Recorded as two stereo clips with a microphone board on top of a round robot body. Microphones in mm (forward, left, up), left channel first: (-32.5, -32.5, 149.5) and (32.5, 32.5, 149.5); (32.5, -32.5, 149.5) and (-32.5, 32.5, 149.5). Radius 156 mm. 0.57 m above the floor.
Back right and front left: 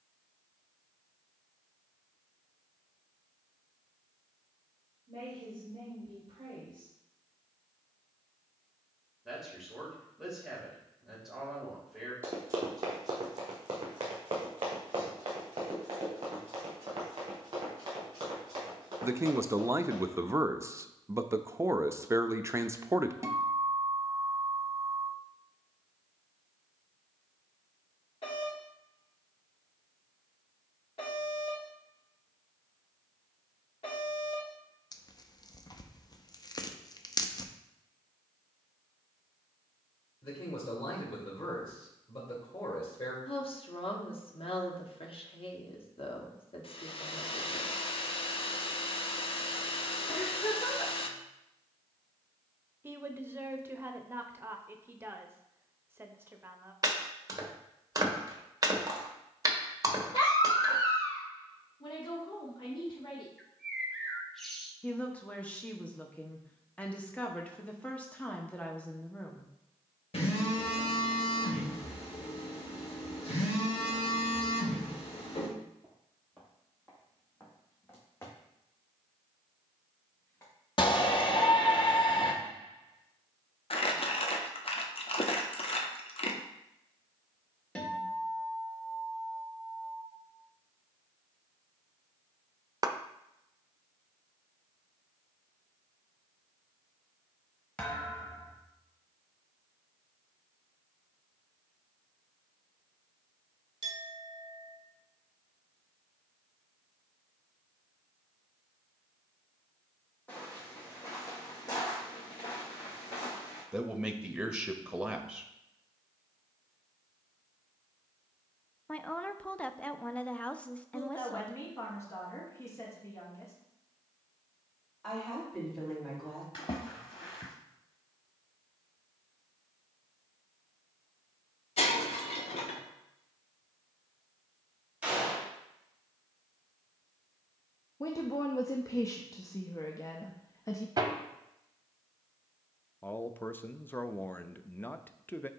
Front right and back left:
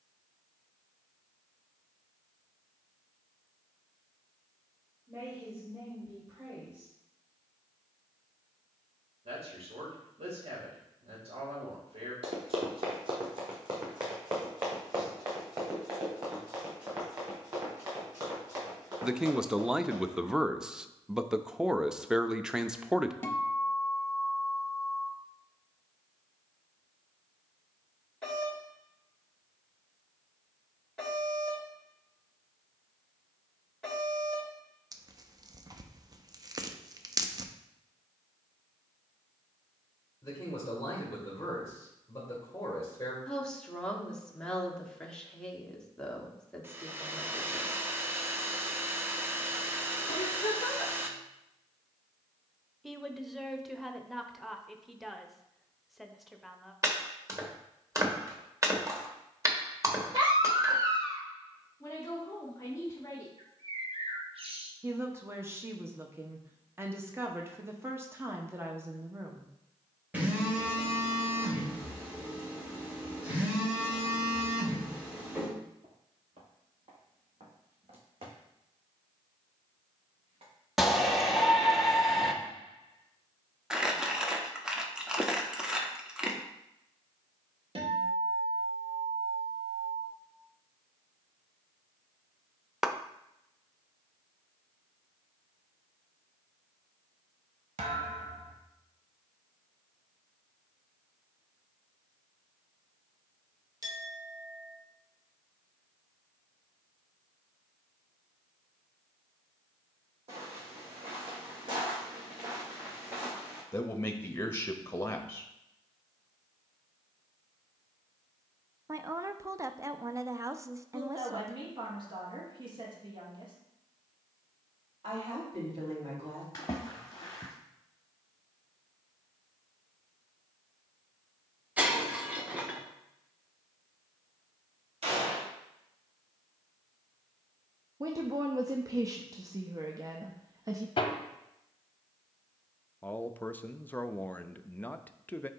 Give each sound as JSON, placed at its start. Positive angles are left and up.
{"t": 5.1, "sound": "a woman speaking", "azimuth_deg": 75, "distance_m": 3.5}
{"t": 9.2, "sound": "a man speaking", "azimuth_deg": 130, "distance_m": 3.0}
{"t": 12.2, "sound": "running footsteps", "azimuth_deg": 110, "distance_m": 0.8}
{"t": 19.0, "sound": "a man speaking", "azimuth_deg": 60, "distance_m": 0.6}
{"t": 23.2, "sound": "a guitar", "azimuth_deg": 15, "distance_m": 1.0}
{"t": 28.2, "sound": "a doorbell", "azimuth_deg": -125, "distance_m": 3.0}
{"t": 34.9, "sound": "tearing paper", "azimuth_deg": 180, "distance_m": 0.7}
{"t": 40.2, "sound": "a man speaking", "azimuth_deg": -110, "distance_m": 2.5}
{"t": 43.3, "sound": "a woman speaking", "azimuth_deg": -125, "distance_m": 1.5}
{"t": 46.6, "sound": "a hair dryer", "azimuth_deg": -155, "distance_m": 0.8}
{"t": 50.1, "sound": "a giggle", "azimuth_deg": -105, "distance_m": 1.1}
{"t": 52.8, "sound": "a woman speaking", "azimuth_deg": 50, "distance_m": 1.0}
{"t": 56.8, "sound": "chopping", "azimuth_deg": 85, "distance_m": 1.7}
{"t": 60.1, "sound": "a baby crying", "azimuth_deg": 180, "distance_m": 2.0}
{"t": 61.8, "sound": "a woman speaking", "azimuth_deg": -105, "distance_m": 1.5}
{"t": 63.4, "sound": "a bird", "azimuth_deg": 140, "distance_m": 1.2}
{"t": 64.8, "sound": "a woman speaking", "azimuth_deg": 165, "distance_m": 1.1}
{"t": 70.1, "sound": "a phone buzzing", "azimuth_deg": -150, "distance_m": 2.5}
{"t": 75.8, "sound": "footsteps", "azimuth_deg": 130, "distance_m": 0.7}
{"t": 80.8, "sound": "a shout", "azimuth_deg": -140, "distance_m": 1.6}
{"t": 83.7, "sound": "crumpling", "azimuth_deg": -140, "distance_m": 1.1}
{"t": 87.8, "sound": "a guitar", "azimuth_deg": 145, "distance_m": 2.0}
{"t": 92.8, "sound": "a clap", "azimuth_deg": 55, "distance_m": 0.8}
{"t": 97.8, "sound": "a thud", "azimuth_deg": 150, "distance_m": 0.8}
{"t": 103.8, "sound": "a clink", "azimuth_deg": 85, "distance_m": 2.0}
{"t": 110.3, "sound": "footsteps", "azimuth_deg": 150, "distance_m": 2.5}
{"t": 113.7, "sound": "a man speaking", "azimuth_deg": -25, "distance_m": 0.9}
{"t": 118.9, "sound": "a woman speaking", "azimuth_deg": 160, "distance_m": 0.6}
{"t": 120.9, "sound": "a woman speaking", "azimuth_deg": 165, "distance_m": 2.5}
{"t": 125.0, "sound": "a woman speaking", "azimuth_deg": 140, "distance_m": 3.5}
{"t": 126.5, "sound": "a splash", "azimuth_deg": -100, "distance_m": 0.5}
{"t": 131.8, "sound": "breaking glass", "azimuth_deg": -150, "distance_m": 0.7}
{"t": 135.0, "sound": "a gunshot", "azimuth_deg": 120, "distance_m": 1.9}
{"t": 138.0, "sound": "a woman speaking", "azimuth_deg": 180, "distance_m": 0.7}
{"t": 141.0, "sound": "hammering", "azimuth_deg": -5, "distance_m": 0.5}
{"t": 143.0, "sound": "a man speaking", "azimuth_deg": -90, "distance_m": 0.6}